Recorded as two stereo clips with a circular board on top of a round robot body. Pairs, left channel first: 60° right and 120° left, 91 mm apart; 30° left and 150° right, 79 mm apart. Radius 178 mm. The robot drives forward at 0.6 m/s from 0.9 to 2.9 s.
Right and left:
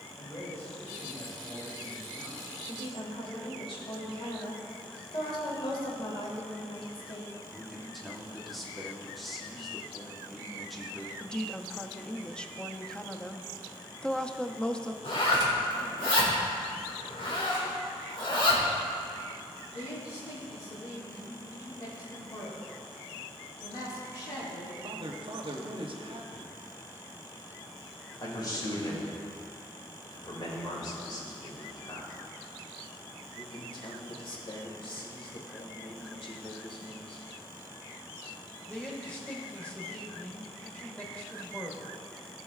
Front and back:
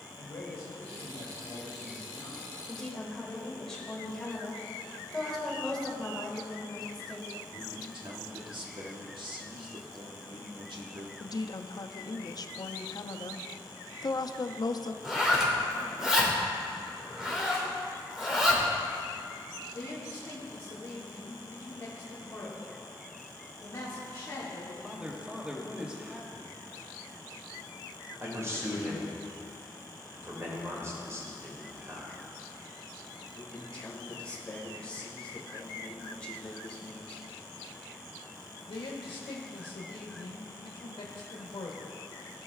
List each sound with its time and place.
0.2 s a man speaking: straight ahead, 3 m; by 2.5 s 5° right, 2 m
2.7 s a woman speaking: 50° right, 2.5 m; by 7.3 s 55° right, 2.5 m
7.5 s a man speaking: 150° right, 1.2 m
11.2 s a woman speaking: 20° left, 0.7 m
15.0 s a zipper: 65° right, 2 m
19.7 s a man speaking: 35° right, 2.5 m
24.8 s a man speaking: 135° left, 1.0 m
28.2 s a man speaking: 100° right, 2.5 m
33.4 s a man speaking: 45° right, 2 m
38.7 s a man speaking: 20° left, 1.4 m